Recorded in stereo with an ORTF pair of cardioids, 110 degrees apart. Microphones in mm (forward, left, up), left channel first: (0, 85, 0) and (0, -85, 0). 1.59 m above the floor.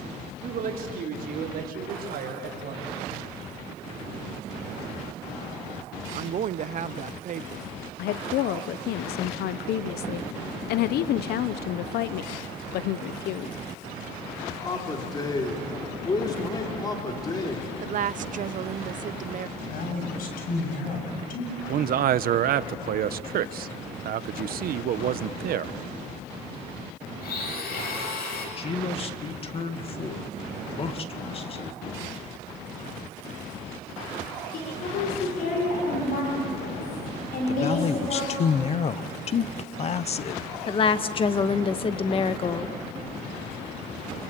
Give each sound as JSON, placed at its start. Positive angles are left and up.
{"t": 0.4, "sound": "a woman speaking", "azimuth_deg": -55, "distance_m": 3.5}
{"t": 6.1, "sound": "a woman speaking", "azimuth_deg": -45, "distance_m": 0.7}
{"t": 8.0, "sound": "a woman speaking", "azimuth_deg": 70, "distance_m": 0.9}
{"t": 14.6, "sound": "a man speaking", "azimuth_deg": 25, "distance_m": 3.5}
{"t": 17.8, "sound": "a woman speaking", "azimuth_deg": -50, "distance_m": 0.8}
{"t": 19.6, "sound": "a man speaking", "azimuth_deg": 60, "distance_m": 8.0}
{"t": 21.7, "sound": "a man speaking", "azimuth_deg": -60, "distance_m": 1.0}
{"t": 27.2, "sound": "a blender", "azimuth_deg": 65, "distance_m": 8.5}
{"t": 28.6, "sound": "a man speaking", "azimuth_deg": 35, "distance_m": 2.0}
{"t": 34.5, "sound": "a woman speaking", "azimuth_deg": 60, "distance_m": 6.0}
{"t": 37.5, "sound": "a man speaking", "azimuth_deg": 40, "distance_m": 0.9}
{"t": 40.7, "sound": "a woman speaking", "azimuth_deg": 35, "distance_m": 1.5}